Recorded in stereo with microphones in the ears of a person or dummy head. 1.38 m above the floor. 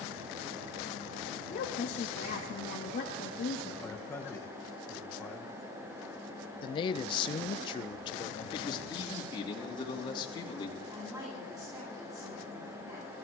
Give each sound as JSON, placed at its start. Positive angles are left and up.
{"t": 1.5, "sound": "a woman speaking", "side_deg": 55, "distance_m": 2.0}
{"t": 3.8, "sound": "a man speaking", "side_deg": 20, "distance_m": 1.7}
{"t": 6.6, "sound": "a man speaking", "side_deg": 25, "distance_m": 0.7}
{"t": 8.5, "sound": "a man speaking", "side_deg": 25, "distance_m": 3.0}
{"t": 10.9, "sound": "a woman speaking", "side_deg": -15, "distance_m": 8.5}